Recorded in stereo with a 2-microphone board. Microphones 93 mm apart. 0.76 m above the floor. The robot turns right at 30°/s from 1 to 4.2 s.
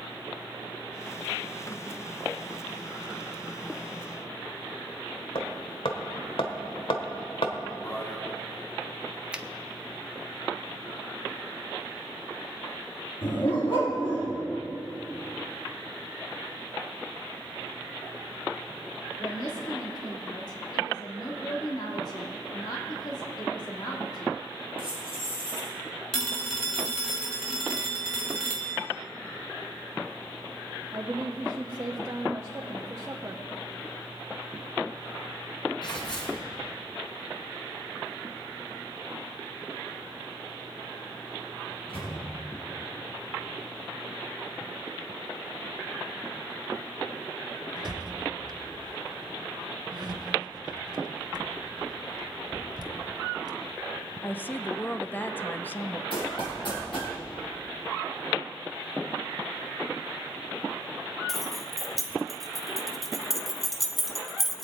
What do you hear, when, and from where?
5.3 s hammering: 75° left (ahead or behind), 1.5 m
7.8 s a man speaking: 35° left (ahead or behind), 2.5 m
9.3 s a finger snap: 10° right (ahead or behind), 0.7 m
13.2 s a dog barking: 60° left (ahead or behind), 5.5 m
19.2 s a woman speaking: 45° left (ahead or behind), 1.5 m
24.8 s keys jangling: 70° left (ahead or behind), 6 m
26.1 s a phone ringing: 5° left (ahead or behind), 2.5 m
30.9 s a woman speaking: 30° right (ahead or behind), 1.2 m
35.8 s tearing paper: 55° left (ahead or behind), 2.5 m
41.7 s a microwave: 75° left (ahead or behind), 6.5 m
47.8 s a squeak: 50° right (ahead or behind), 1.0 m
54.2 s a woman speaking: 20° left (ahead or behind), 0.5 m
56.1 s running footsteps: 70° left (ahead or behind), 4 m; by 57.1 s 55° left (ahead or behind), 4 m
61.3 s keys jangling: centre (ahead or behind), 1.0 m